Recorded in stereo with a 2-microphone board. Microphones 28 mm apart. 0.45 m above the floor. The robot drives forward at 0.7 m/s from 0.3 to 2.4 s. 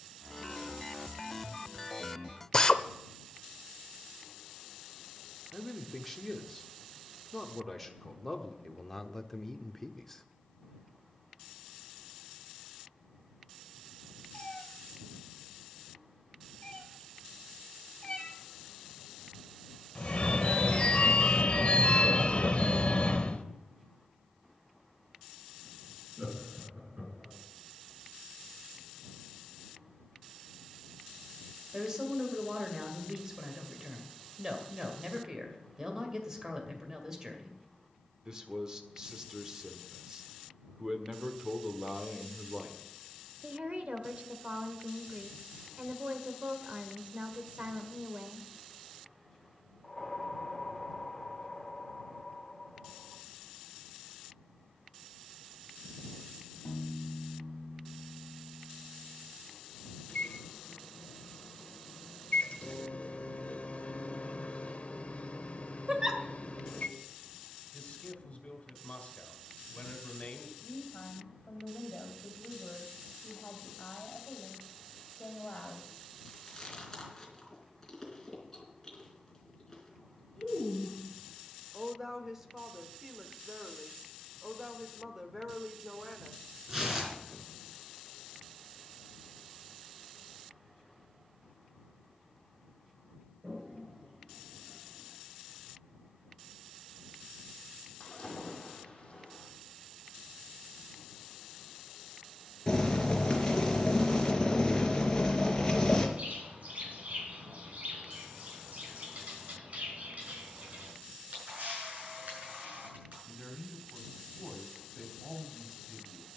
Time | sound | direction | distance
2.5 | a drill | 25° left (ahead or behind) | 0.6 m
5.5 | a man speaking | 5° left (ahead or behind) | 1.0 m
8.6 | a man speaking | 15° left (ahead or behind) | 0.8 m
14.3 | a cat meowing | 35° left (ahead or behind) | 1.2 m
19.9 | a phone ringing | 45° left (ahead or behind) | 1.0 m
26.2 | laughter | 35° right (ahead or behind) | 6 m
31.7 | a woman speaking | 20° right (ahead or behind) | 2 m
38.2 | a man speaking | 25° right (ahead or behind) | 1.4 m
43.4 | a woman speaking | 55° right (ahead or behind) | 1.3 m
49.8 | a whoosh | 10° left (ahead or behind) | 1.2 m
56.6 | a piano | 80° left | 0.9 m
60.1 | a microwave | 60° left (ahead or behind) | 1.0 m
65.9 | a giggle | 25° right (ahead or behind) | 1.5 m
67.7 | a man speaking | 55° left (ahead or behind) | 2 m
70.6 | a woman speaking | 55° left (ahead or behind) | 2 m
76.2 | chewing | 20° left (ahead or behind) | 4 m
81.7 | a woman speaking | 10° right (ahead or behind) | 1.2 m
86.7 | tearing paper | 20° right (ahead or behind) | 4.5 m
93.4 | a toilet flushing | 5° right (ahead or behind) | 6.5 m
98.0 | a splash | 35° left (ahead or behind) | 4 m
102.7 | boiling | 25° left (ahead or behind) | 3 m
106.2 | a bird | 60° right (ahead or behind) | 3 m
111.1 | a camera shutter | 65° right (ahead or behind) | 7 m
113.2 | a man speaking | 5° left (ahead or behind) | 3 m